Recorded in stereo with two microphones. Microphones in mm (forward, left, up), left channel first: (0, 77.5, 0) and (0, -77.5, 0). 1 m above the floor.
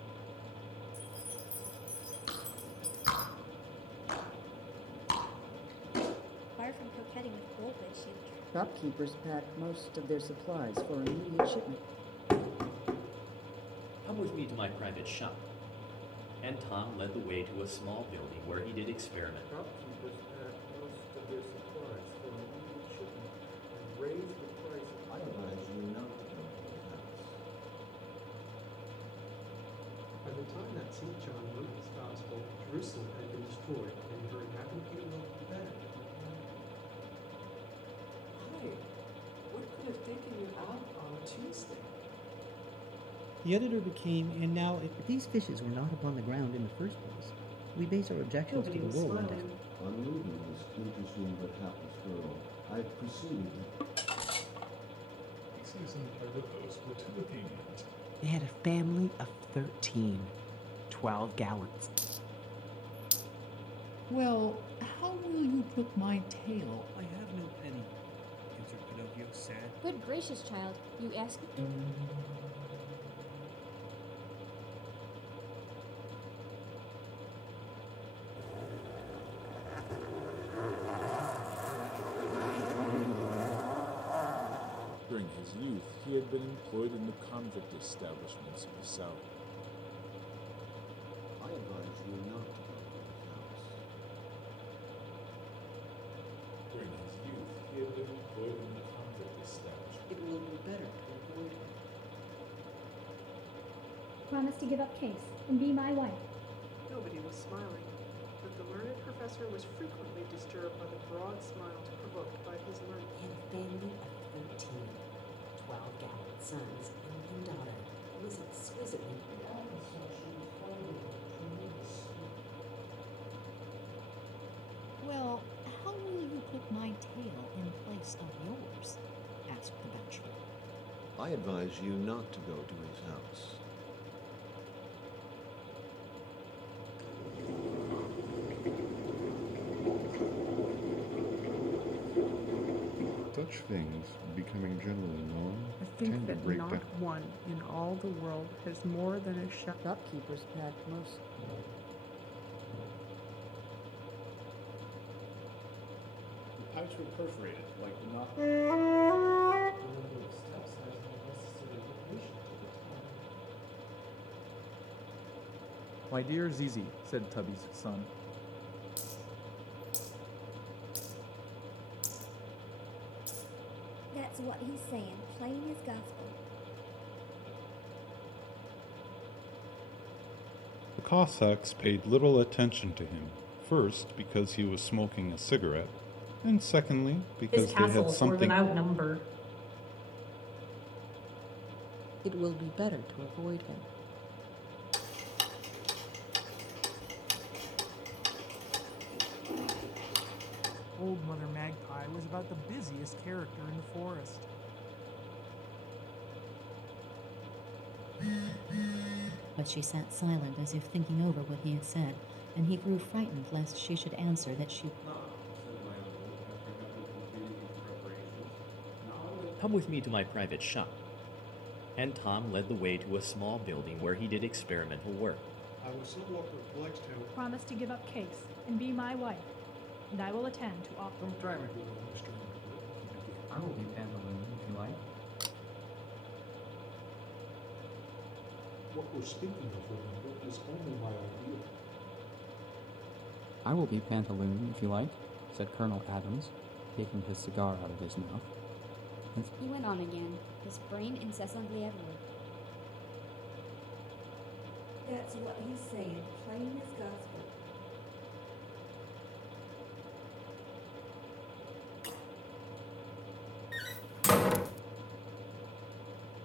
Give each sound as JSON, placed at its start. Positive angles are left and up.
{"t": 0.9, "sound": "keys jangling", "side_deg": -15, "distance_m": 5.0}
{"t": 2.3, "sound": "a clap", "side_deg": 85, "distance_m": 8.0}
{"t": 6.6, "sound": "a woman speaking", "side_deg": 55, "distance_m": 1.7}
{"t": 8.5, "sound": "a woman speaking", "side_deg": -30, "distance_m": 1.1}
{"t": 10.8, "sound": "knocking", "side_deg": 5, "distance_m": 3.0}
{"t": 14.0, "sound": "a man speaking", "side_deg": 50, "distance_m": 2.5}
{"t": 19.5, "sound": "a woman speaking", "side_deg": 15, "distance_m": 3.5}
{"t": 25.1, "sound": "a man speaking", "side_deg": 20, "distance_m": 6.5}
{"t": 30.2, "sound": "a man speaking", "side_deg": 0, "distance_m": 3.0}
{"t": 34.9, "sound": "a woman speaking", "side_deg": 85, "distance_m": 6.5}
{"t": 38.3, "sound": "a woman speaking", "side_deg": 35, "distance_m": 3.5}
{"t": 43.4, "sound": "a man speaking", "side_deg": -45, "distance_m": 0.9}
{"t": 45.0, "sound": "a man speaking", "side_deg": -70, "distance_m": 0.5}
{"t": 48.5, "sound": "a woman speaking", "side_deg": -50, "distance_m": 5.0}
{"t": 49.8, "sound": "a man speaking", "side_deg": 25, "distance_m": 1.8}
{"t": 53.8, "sound": "crumpling", "side_deg": 35, "distance_m": 0.9}
{"t": 55.5, "sound": "a man speaking", "side_deg": -80, "distance_m": 5.0}
{"t": 58.2, "sound": "a woman speaking", "side_deg": 5, "distance_m": 0.5}
{"t": 62.0, "sound": "a dropped coin", "side_deg": -10, "distance_m": 0.7}
{"t": 64.1, "sound": "a woman speaking", "side_deg": 60, "distance_m": 1.0}
{"t": 66.9, "sound": "a man speaking", "side_deg": -80, "distance_m": 1.1}
{"t": 69.8, "sound": "a woman speaking", "side_deg": -30, "distance_m": 0.8}
{"t": 71.6, "sound": "a guitar", "side_deg": -45, "distance_m": 3.5}
{"t": 78.4, "sound": "a zipper", "side_deg": 0, "distance_m": 1.7}
{"t": 85.1, "sound": "a man speaking", "side_deg": -30, "distance_m": 0.6}
{"t": 91.4, "sound": "a man speaking", "side_deg": -25, "distance_m": 2.0}
{"t": 96.7, "sound": "a man speaking", "side_deg": 60, "distance_m": 3.5}
{"t": 100.1, "sound": "a woman speaking", "side_deg": -60, "distance_m": 2.0}
{"t": 104.3, "sound": "a woman speaking", "side_deg": -70, "distance_m": 1.2}
{"t": 106.9, "sound": "a woman speaking", "side_deg": 0, "distance_m": 2.5}
{"t": 113.1, "sound": "a woman speaking", "side_deg": 35, "distance_m": 2.5}
{"t": 119.3, "sound": "a woman speaking", "side_deg": 55, "distance_m": 7.5}
{"t": 125.0, "sound": "a woman speaking", "side_deg": 45, "distance_m": 0.7}
{"t": 131.2, "sound": "a man speaking", "side_deg": 0, "distance_m": 1.3}
{"t": 137.0, "sound": "boiling", "side_deg": 75, "distance_m": 9.0}
{"t": 143.3, "sound": "a man speaking", "side_deg": -70, "distance_m": 1.0}
{"t": 145.8, "sound": "a woman speaking", "side_deg": 15, "distance_m": 0.9}
{"t": 149.8, "sound": "a woman speaking", "side_deg": -30, "distance_m": 0.7}
{"t": 151.3, "sound": "a crack", "side_deg": 70, "distance_m": 6.5}
{"t": 156.6, "sound": "a man speaking", "side_deg": 70, "distance_m": 1.9}
{"t": 158.4, "sound": "a flute", "side_deg": 20, "distance_m": 1.6}
{"t": 159.8, "sound": "a woman speaking", "side_deg": 75, "distance_m": 9.0}
{"t": 166.1, "sound": "a man speaking", "side_deg": 20, "distance_m": 0.5}
{"t": 169.0, "sound": "a dropped coin", "side_deg": -10, "distance_m": 5.5}
{"t": 174.1, "sound": "a woman speaking", "side_deg": 55, "distance_m": 1.4}
{"t": 181.0, "sound": "a man speaking", "side_deg": 60, "distance_m": 0.5}
{"t": 187.5, "sound": "a woman speaking", "side_deg": -15, "distance_m": 3.5}
{"t": 192.2, "sound": "a woman speaking", "side_deg": -30, "distance_m": 0.5}
{"t": 194.9, "sound": "ticking", "side_deg": -45, "distance_m": 2.0}
{"t": 201.0, "sound": "a woman speaking", "side_deg": 15, "distance_m": 0.6}
{"t": 207.9, "sound": "a phone buzzing", "side_deg": 80, "distance_m": 8.5}
{"t": 209.6, "sound": "a woman speaking", "side_deg": -45, "distance_m": 0.7}
{"t": 215.0, "sound": "a man speaking", "side_deg": 85, "distance_m": 7.5}
{"t": 219.6, "sound": "a man speaking", "side_deg": 55, "distance_m": 0.7}
{"t": 225.8, "sound": "a man speaking", "side_deg": 80, "distance_m": 3.0}
{"t": 227.3, "sound": "a woman speaking", "side_deg": 5, "distance_m": 1.2}
{"t": 231.2, "sound": "a man speaking", "side_deg": 10, "distance_m": 1.9}
{"t": 233.5, "sound": "a man speaking", "side_deg": 5, "distance_m": 5.0}
{"t": 235.4, "sound": "a camera shutter", "side_deg": -30, "distance_m": 0.5}
{"t": 238.9, "sound": "a man speaking", "side_deg": 55, "distance_m": 3.0}
{"t": 243.7, "sound": "a man speaking", "side_deg": -35, "distance_m": 0.6}
{"t": 249.6, "sound": "a woman speaking", "side_deg": 40, "distance_m": 1.1}
{"t": 255.0, "sound": "a woman speaking", "side_deg": -65, "distance_m": 3.5}
{"t": 262.0, "sound": "breaking glass", "side_deg": 80, "distance_m": 8.0}
{"t": 263.7, "sound": "a door slam", "side_deg": 0, "distance_m": 0.7}